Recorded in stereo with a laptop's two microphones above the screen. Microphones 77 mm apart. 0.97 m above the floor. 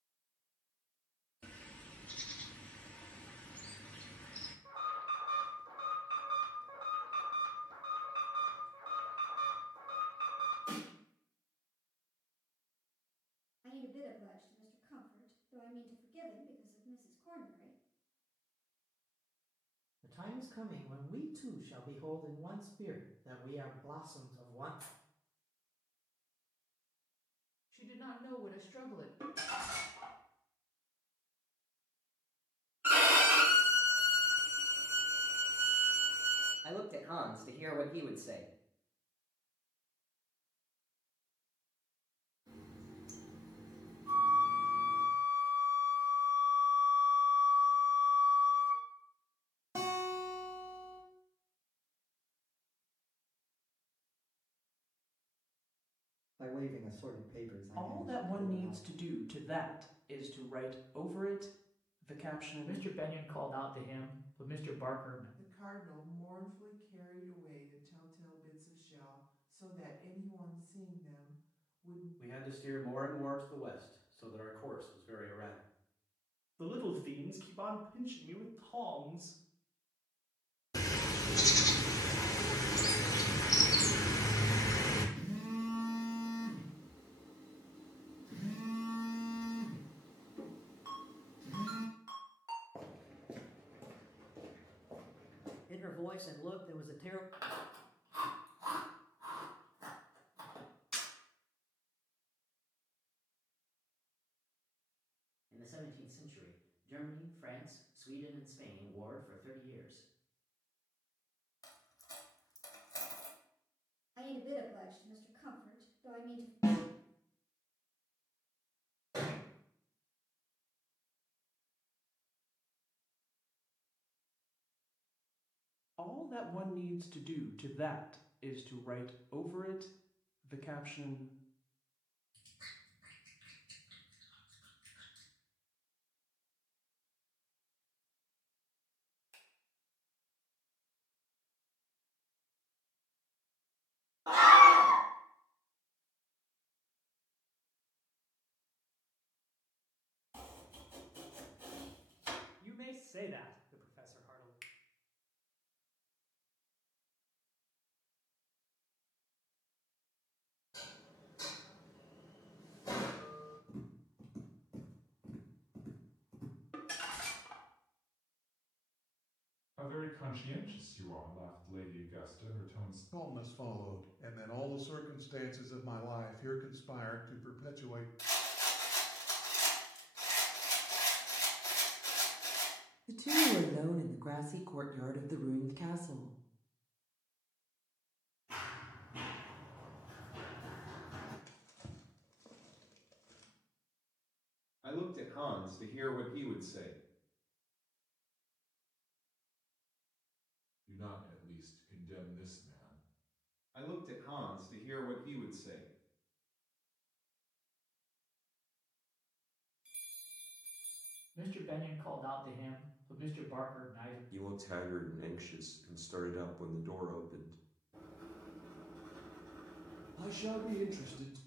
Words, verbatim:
I ain't a bit obliged to Mister Comfort, though I mean to forgive him because of Missus Cornbury. The time is coming when we too shall behold in one spirit that we are blossoms of one. She did not know what a struggle it was. I looked at Hans to hear what he would say. By waving assorted papers, I All that one needs to do to that is to write over it the caption. Mister Benyon called out to him, but Mister Barker... The cardinal mournfully carried away the telltale bits of shell so that anyone seeing them wouldn't... We had to steer more and more to the west, so that our course was very erratic. The little fiends keep on pinching me with tongs. In her voice and look, there was a terrible... In the seventeenth century, Germany, France, Sweden, and Spain warred for thirty years. I ain't a bit obliged to Mister Comfort, though I mean to... All that one needs to do to that is to write over it the caption... You may say that, the professor heartily. How very conscientious you are, laughed Lady Augusta, her tones... Calmness followed, and then all the circumstances of my life here conspired to perpetuate... The two were alone in the grassy courtyard of the ruined castle. I looked at Hans to hear what he would say. Do not at least condemn this man. I looked at Hans to hear what he would say. Mister Benyon called out to him, but Mister Barker neither. He looked haggard and anxious and started up when the door opened. I shall be interested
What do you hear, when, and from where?
1.4 s a bird: 20° left (ahead or behind), 0.5 m
4.7 s an alarm: 75° right (ahead or behind), 0.9 m
10.7 s a snare drum: 70° right (ahead or behind), 1.8 m
13.6 s a woman speaking: 20° right (ahead or behind), 1.3 m
20.0 s a man speaking: 55° right (ahead or behind), 0.7 m
24.8 s a pop: 60° right (ahead or behind), 1.5 m
27.7 s a woman speaking: 45° left (ahead or behind), 0.7 m
29.2 s crumpling: 50° right (ahead or behind), 1.7 m
32.8 s a violin: 25° right (ahead or behind), 0.9 m
36.6 s a man speaking: 25° right (ahead or behind), 0.8 m
42.5 s a running tap: 60° right (ahead or behind), 0.7 m
44.1 s a flute: 30° right (ahead or behind), 1.1 m
49.8 s a guitar: 35° right (ahead or behind), 1.1 m
56.4 s a man speaking: 60° right (ahead or behind), 1.4 m
57.8 s a woman speaking: 5° right (ahead or behind), 0.7 m
62.6 s a man speaking: 30° left (ahead or behind), 0.8 m
65.4 s a woman speaking: 40° right (ahead or behind), 1.9 m
72.2 s a man speaking: 15° left (ahead or behind), 1.6 m
76.6 s a man speaking: 30° right (ahead or behind), 0.8 m
80.7 s a bird: 50° left (ahead or behind), 0.6 m
85.2 s a phone buzzing: 40° right (ahead or behind), 2.5 m
90.8 s a ringtone: 55° right (ahead or behind), 1.1 m
92.8 s footsteps: 5° left (ahead or behind), 1.1 m; by 95.6 s 40° right (ahead or behind), 2.5 m
95.7 s a man speaking: 20° left (ahead or behind), 0.5 m
97.3 s chewing: 50° right (ahead or behind), 1.1 m
100.9 s a camera shutter: 5° left (ahead or behind), 1.9 m
105.5 s a man speaking: 35° right (ahead or behind), 0.9 m
111.6 s a dropped coin: 50° left (ahead or behind), 0.5 m
114.2 s a woman speaking: 65° right (ahead or behind), 1.3 m
116.6 s a snare drum: 40° left (ahead or behind), 1.1 m
119.1 s a thud: 60° right (ahead or behind), 2.5 m
126.0 s a woman speaking: 20° left (ahead or behind), 0.7 m
132.3 s chewing: 85° right, 2 m
139.3 s a finger snap: 35° right (ahead or behind), 0.9 m
144.3 s a scream: 55° right (ahead or behind), 1.3 m
150.3 s chopping: 30° right (ahead or behind), 1.8 m
152.6 s a man speaking: 40° right (ahead or behind), 0.5 m
154.6 s a finger snap: centre (ahead or behind), 0.6 m
160.7 s dishes clattering: 50° left (ahead or behind), 0.9 m
163.7 s tapping: 50° right (ahead or behind), 1.7 m
166.7 s crumpling: 15° left (ahead or behind), 1.0 m
169.8 s a man speaking: 80° right, 2 m
173.1 s a man speaking: 50° left (ahead or behind), 0.5 m
178.2 s a rattle: 45° left (ahead or behind), 1.5 m
183.1 s a woman speaking: 40° right (ahead or behind), 0.5 m
188.5 s running footsteps: 20° right (ahead or behind), 1.0 m; by 191.4 s 15° right (ahead or behind), 1.6 m
191.5 s a drawer: 40° left (ahead or behind), 0.5 m
194.8 s a man speaking: 65° right (ahead or behind), 1.8 m
200.9 s a man speaking: 55° right (ahead or behind), 2.0 m
203.7 s a man speaking: 45° right (ahead or behind), 1.9 m
209.8 s a bell: 15° right (ahead or behind), 0.8 m
211.3 s a man speaking: 80° right, 1.6 m
214.3 s a man speaking: 50° right (ahead or behind), 0.5 m
217.9 s writing: 75° right (ahead or behind), 2.0 m
220.2 s a man speaking: 55° right (ahead or behind), 0.6 m